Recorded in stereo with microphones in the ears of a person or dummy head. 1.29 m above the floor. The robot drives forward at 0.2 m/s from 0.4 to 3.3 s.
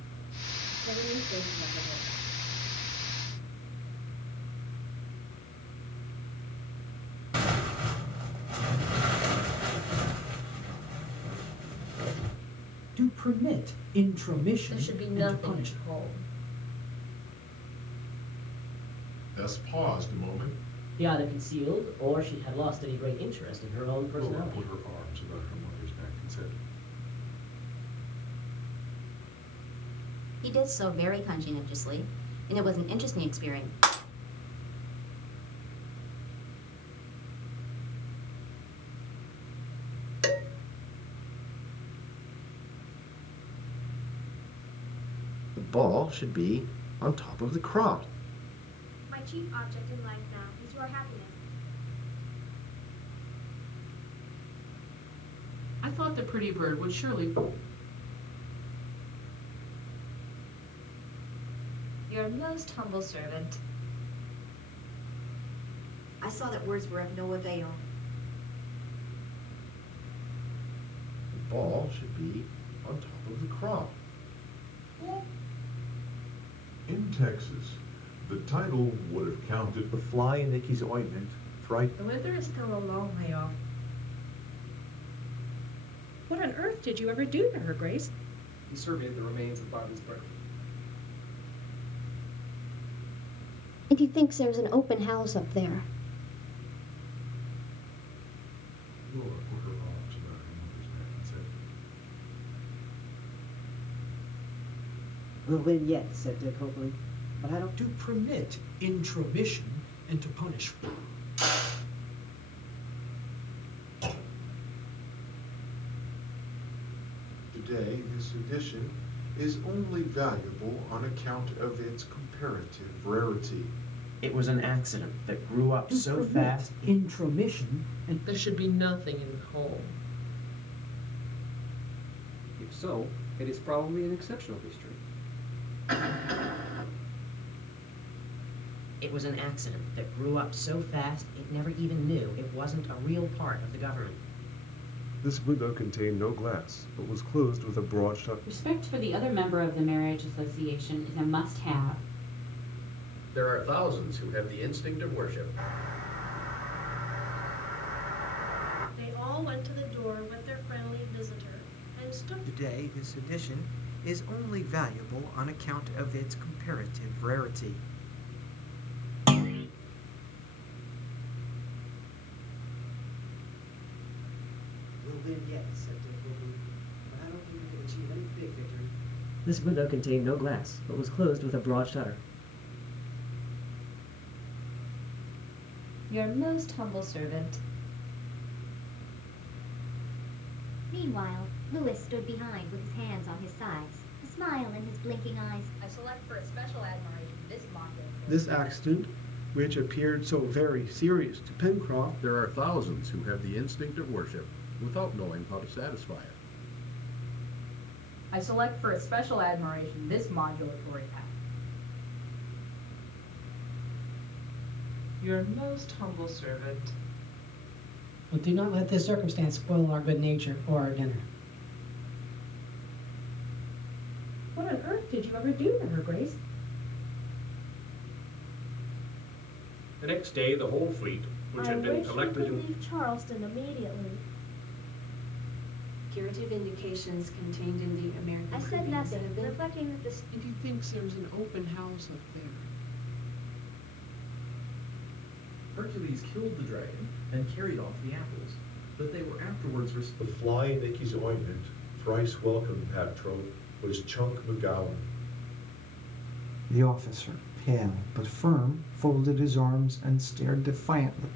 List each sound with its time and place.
0.8 s a woman speaking: 60° right (ahead or behind), 4 m; by 2.1 s 55° right (ahead or behind), 4 m
7.3 s tearing paper: 25° right (ahead or behind), 1.2 m
13.0 s a man speaking: 30° right (ahead or behind), 1.2 m
14.7 s a woman speaking: 80° right, 4 m
19.4 s a man speaking: 75° right (ahead or behind), 5.5 m
21.0 s a man speaking: 75° right (ahead or behind), 3 m
24.1 s a man speaking: 55° right (ahead or behind), 3.5 m
30.4 s a woman speaking: 80° right, 1.1 m
33.8 s breaking glass: 70° right (ahead or behind), 3 m
40.2 s dishes clattering: 70° right (ahead or behind), 1.9 m
45.6 s a man speaking: centre (ahead or behind), 0.9 m
49.1 s a woman speaking: 70° right (ahead or behind), 2.5 m
55.8 s a woman speaking: 50° right (ahead or behind), 1.7 m
57.4 s knocking: 65° right (ahead or behind), 1.9 m
62.1 s a woman speaking: 80° right, 1.1 m
66.2 s a woman speaking: 65° right (ahead or behind), 3.5 m
71.3 s a man speaking: 45° right (ahead or behind), 1.7 m
75.0 s a child speaking: 25° right (ahead or behind), 1.9 m
76.9 s a man speaking: 30° right (ahead or behind), 1.8 m
79.9 s a man speaking: 10° right (ahead or behind), 0.9 m
82.0 s a woman speaking: 75° right (ahead or behind), 3 m
86.3 s a woman speaking: 45° right (ahead or behind), 0.6 m
88.7 s a man speaking: 50° right (ahead or behind), 3 m
93.9 s a woman speaking: 20° left (ahead or behind), 0.5 m
99.1 s a man speaking: 65° right (ahead or behind), 4.5 m
105.5 s a man speaking: 10° right (ahead or behind), 2.5 m
107.8 s a man speaking: 60° right (ahead or behind), 1.7 m
110.8 s a crack: 70° right (ahead or behind), 1.5 m
114.0 s a clunk: 50° right (ahead or behind), 1.8 m
117.5 s a man speaking: 70° right (ahead or behind), 4.5 m
124.2 s a man speaking: 35° right (ahead or behind), 1.2 m
125.9 s a man speaking: 10° right (ahead or behind), 0.7 m
128.3 s a woman speaking: 60° right (ahead or behind), 0.9 m
132.6 s a man speaking: 10° right (ahead or behind), 2 m
135.9 s a cough: 60° right (ahead or behind), 4.5 m
139.0 s a man speaking: 50° right (ahead or behind), 1.7 m
145.2 s a man speaking: 15° left (ahead or behind), 0.5 m
148.5 s a woman speaking: 25° right (ahead or behind), 1.7 m
153.3 s a man speaking: 85° right, 4.5 m
155.6 s a bird: 65° right (ahead or behind), 4 m
159.0 s a woman speaking: 70° right (ahead or behind), 1.9 m
162.5 s a man speaking: 55° left (ahead or behind), 0.5 m
169.3 s a clunk: 25° right (ahead or behind), 1.2 m
175.0 s a man speaking: 85° right, 3.5 m
179.5 s a man speaking: 10° left (ahead or behind), 0.8 m
186.1 s a woman speaking: 25° right (ahead or behind), 2 m
190.9 s a woman speaking: 30° left (ahead or behind), 1.3 m
195.8 s a woman speaking: 70° right (ahead or behind), 5 m
198.3 s a man speaking: 50° right (ahead or behind), 0.7 m
202.2 s a man speaking: 15° left (ahead or behind), 0.7 m
208.3 s a woman speaking: 50° right (ahead or behind), 0.8 m
215.2 s a woman speaking: 60° right (ahead or behind), 1.3 m
218.3 s a man speaking: 35° right (ahead or behind), 2.0 m
224.6 s a woman speaking: 35° right (ahead or behind), 1.9 m
230.0 s a man speaking: 45° right (ahead or behind), 3 m
231.6 s a woman speaking: 15° left (ahead or behind), 0.8 m
236.1 s a woman speaking: 85° right, 4 m
238.5 s a woman speaking: 70° right (ahead or behind), 3.5 m
240.3 s a woman speaking: 65° right (ahead or behind), 0.7 m
245.8 s a man speaking: 45° right (ahead or behind), 2 m
250.2 s a man speaking: 70° right (ahead or behind), 4.5 m
256.7 s a man speaking: 25° right (ahead or behind), 0.7 m